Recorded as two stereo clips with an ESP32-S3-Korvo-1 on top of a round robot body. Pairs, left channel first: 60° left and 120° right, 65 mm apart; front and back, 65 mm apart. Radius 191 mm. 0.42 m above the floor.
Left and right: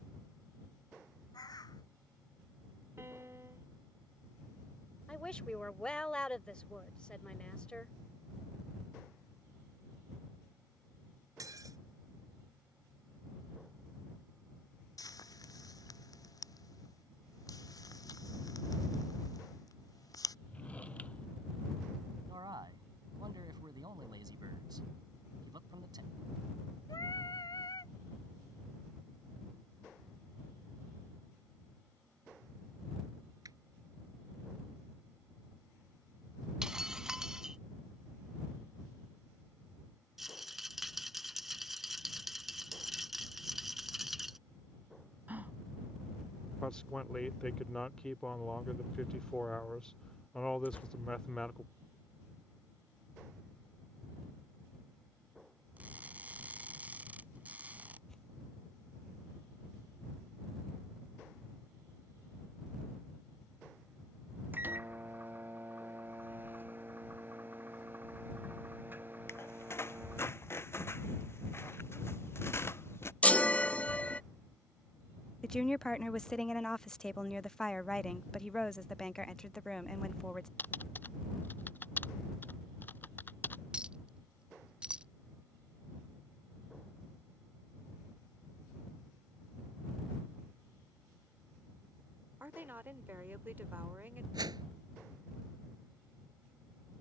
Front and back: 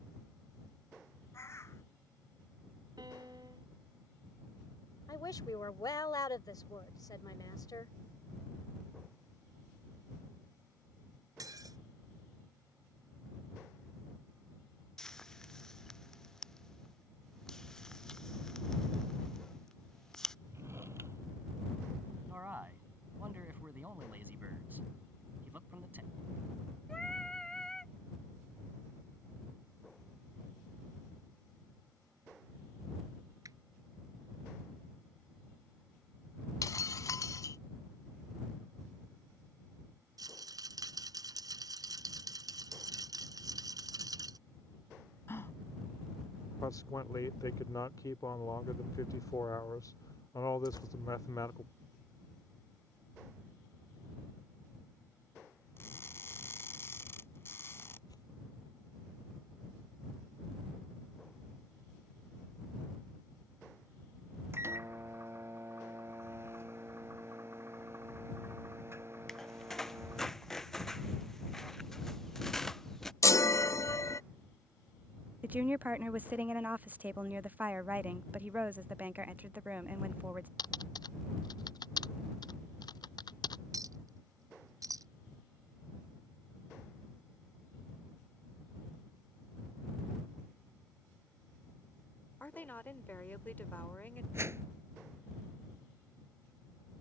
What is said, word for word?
I wish we were well out of this wood, said my master. Nor I. Wonder if we're the only lazy birds. He looked from the tent. Consequently, they could not keep on longer than fifty-four hours, and all this was a mathematical. The junior partner was sitting at an office table near the fire writing, but he rose as the banker entered the room and went forward. Are they not invariably devouring it?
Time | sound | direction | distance
1.3 | a bird | 50° left | ?
3.0 | a piano | 170° right | ?
5.1 | a woman speaking | 15° right | ?
11.4 | dishes clattering | 155° right | ?
15.0 | frying | 80° left | ?
20.5 | a drawer | 130° left | ?
22.3 | a man speaking | 120° right | ?
26.9 | singing | 80° left | ?
33.5 | a finger snap | 150° right | ?
36.6 | breaking glass | 40° right | ?
40.2 | a rattle | 155° left | ?
45.3 | a gasp | 55° right | ?
46.6 | a man speaking | 15° right | ?
50.6 | tearing paper | 5° right | ?
55.8 | crushing | 55° right | ?
58.1 | tearing paper | 25° right | ?
64.5 | a microwave | 165° right | ?
69.3 | a squeak | 80° left | ?
73.2 | a chime | 5° right | ?
75.4 | a woman speaking | 135° left | ?
80.6 | typing on a keyboard | straight ahead | ?
83.7 | a clink | 165° left | ?
92.4 | a woman speaking | 60° right | ?
94.3 | a whoosh | 130° right | ?